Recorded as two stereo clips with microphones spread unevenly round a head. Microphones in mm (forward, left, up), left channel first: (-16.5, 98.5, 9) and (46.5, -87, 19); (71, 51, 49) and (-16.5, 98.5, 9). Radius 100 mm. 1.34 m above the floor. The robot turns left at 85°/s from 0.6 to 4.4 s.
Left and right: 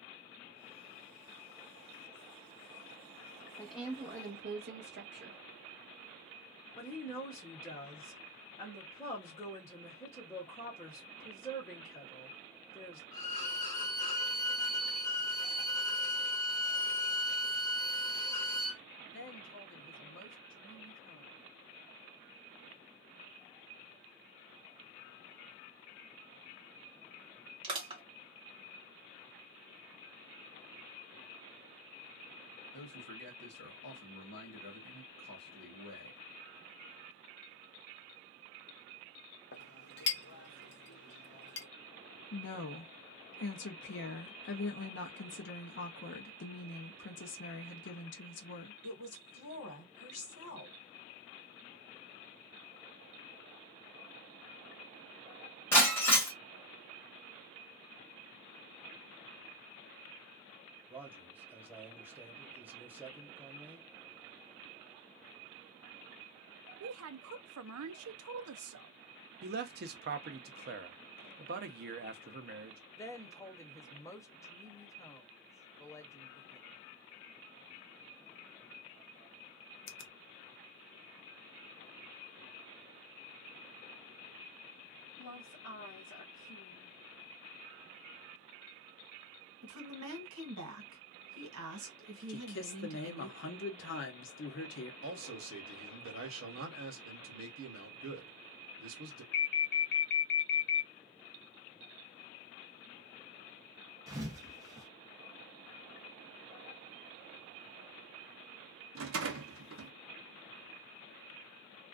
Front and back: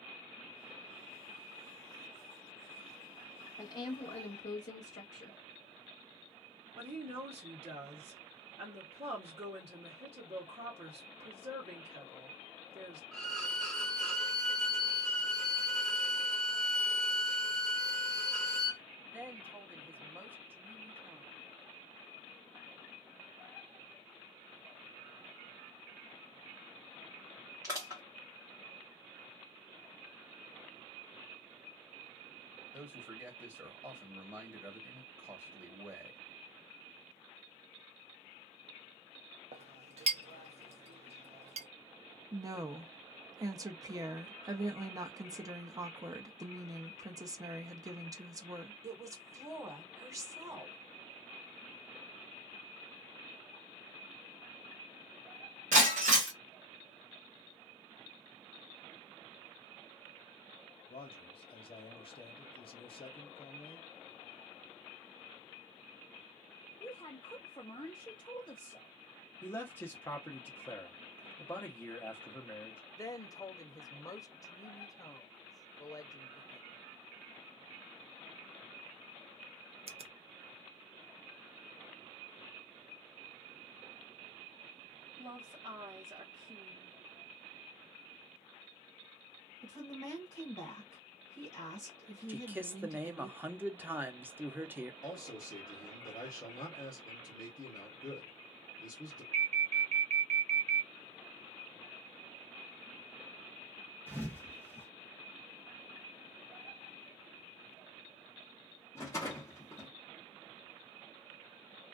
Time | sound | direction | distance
3.6 | a woman speaking | 35° left | 0.8 m
6.8 | a woman speaking | 175° right | 0.9 m
13.1 | a violin | 40° left | 0.8 m
19.1 | a woman speaking | 80° left | 1.1 m
27.6 | crushing | 120° right | 1.2 m
32.7 | a man speaking | 85° left | 1.0 m
39.5 | a clink | 130° left | 0.7 m
42.3 | a woman speaking | 120° left | 0.6 m
48.8 | a woman speaking | 95° left | 1.3 m
55.7 | breaking glass | 170° right | 1.1 m
60.9 | a man speaking | 10° left | 1.1 m
66.8 | a woman speaking | 90° right | 0.5 m
69.4 | a man speaking | 110° right | 0.6 m
73.0 | a woman speaking | 35° left | 0.8 m
79.9 | a finger snap | 125° left | 0.5 m
85.2 | a woman speaking | 125° left | 0.9 m
89.6 | a woman speaking | 95° right | 1.1 m
92.3 | a man speaking | 90° left | 0.8 m
95.0 | a man speaking | 100° right | 0.9 m
99.3 | an alarm | 150° left | 0.6 m
104.1 | a thud | 95° right | 0.6 m
109.0 | a rattle | 95° right | 0.6 m